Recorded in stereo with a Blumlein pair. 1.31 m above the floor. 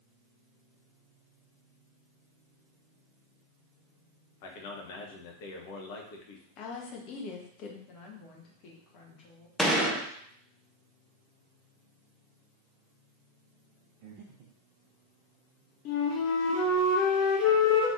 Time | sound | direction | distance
4.4 | a man speaking | 50° left | 0.7 m
6.6 | a woman speaking | 35° left | 0.8 m
7.9 | a woman speaking | 40° left | 1.1 m
9.6 | a gunshot | straight ahead | 0.6 m
14.0 | breathing | 40° right | 0.8 m
15.8 | a flute | 35° left | 0.7 m